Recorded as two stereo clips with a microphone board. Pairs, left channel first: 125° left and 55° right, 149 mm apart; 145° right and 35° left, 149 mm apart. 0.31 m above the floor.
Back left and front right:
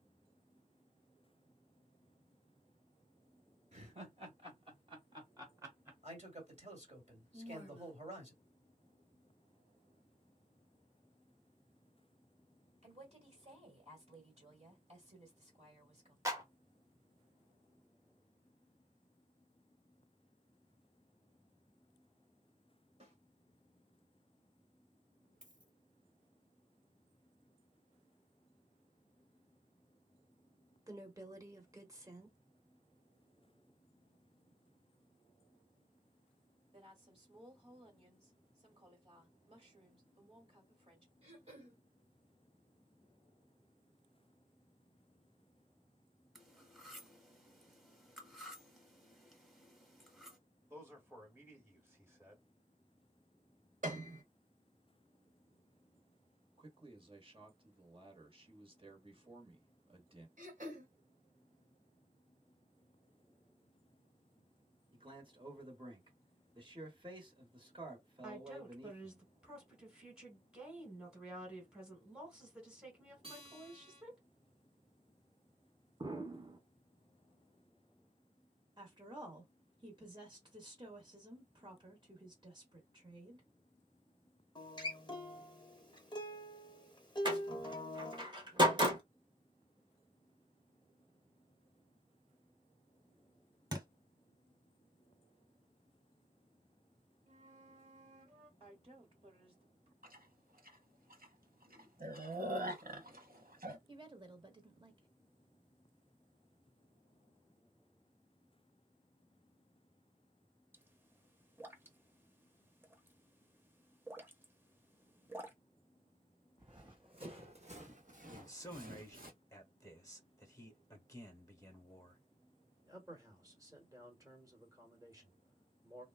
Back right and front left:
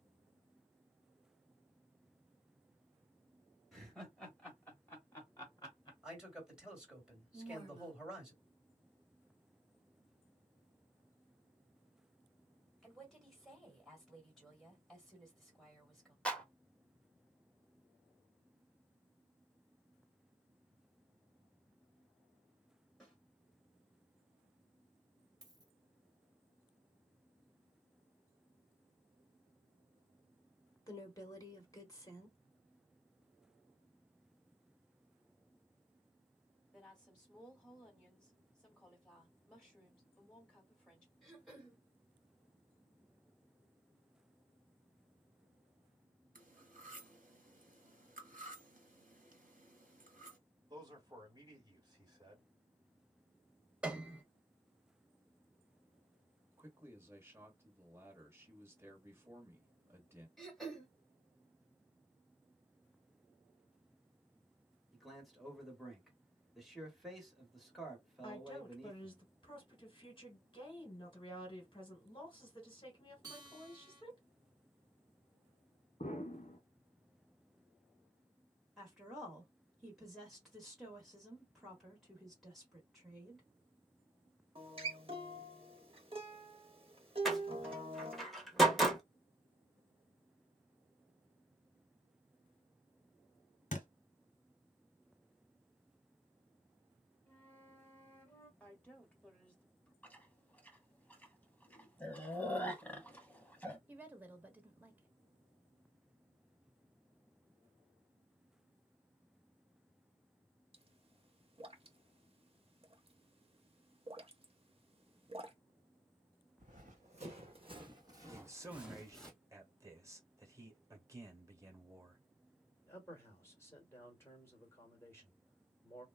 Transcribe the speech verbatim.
I took up the telescope and scanned the whole horizon. And what did he say? Asked Lady Julia as soon as the squire was gone. The nobility of good sin. Then add some small whole onions, some cauliflower, mushrooms, and one cup of French. Those are for immediate use, he said. Quickly as I shot to the ladder, she was there before me, a dim. He glanced over the brink. The sheer face of the scarp fell I away don't, beneath but it is the prospect of future gain, not the reality of present losses, that has taken me off my poise, she said. After all, he possessed the stoicism proper to his desperate trade. I don't, but it is the... He read a little, but didn't like it. He was so enraged at this that he again began war. The upper house sent down terms of accommodation. More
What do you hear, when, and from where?
3.7 s laughter: 60° right, 2 m; by 5.9 s 115° right, 1.6 m
6.0 s a man speaking: 50° right, 1.7 m
7.3 s a woman speaking: 10° right, 1.8 m
12.8 s a woman speaking: 60° right, 2.0 m
16.2 s a clap: 75° right, 0.9 m
23.0 s a snare drum: 60° right, 1.8 m
25.4 s a dropped coin: 30° right, 1.3 m
30.9 s a woman speaking: 100° right, 1.1 m
36.7 s a woman speaking: 65° right, 1.7 m
41.2 s throat clearing: 55° right, 1.7 m
46.4 s cutlery clinking: 35° left, 1.1 m
50.7 s a man speaking: straight ahead, 1.7 m
53.8 s a piano: 45° right, 0.8 m
56.6 s a man speaking: 30° right, 1.2 m
60.4 s throat clearing: 60° right, 1.0 m
64.9 s a man speaking: 55° right, 1.5 m
68.2 s a woman speaking: 135° right, 1.6 m
73.2 s a guitar: 25° right, 1.7 m
76.0 s an explosion: 115° right, 0.6 m
78.8 s a woman speaking: 55° right, 1.4 m
84.5 s a guitar: 75° left, 0.8 m
87.2 s a door slam: 55° right, 1.0 m
93.7 s a thud: 120° right, 1.0 m
97.3 s a flute: 70° right, 1.1 m
98.6 s a woman speaking: 65° right, 1.6 m
100.0 s chewing: 65° right, 0.8 m
103.9 s a woman speaking: 35° right, 1.0 m
110.7 s a pop: 15° left, 0.6 m
116.6 s running footsteps: 5° left, 1.5 m; by 119.3 s 65° right, 1.2 m
118.3 s a man speaking: 80° left, 1.1 m
122.9 s a man speaking: 95° right, 1.4 m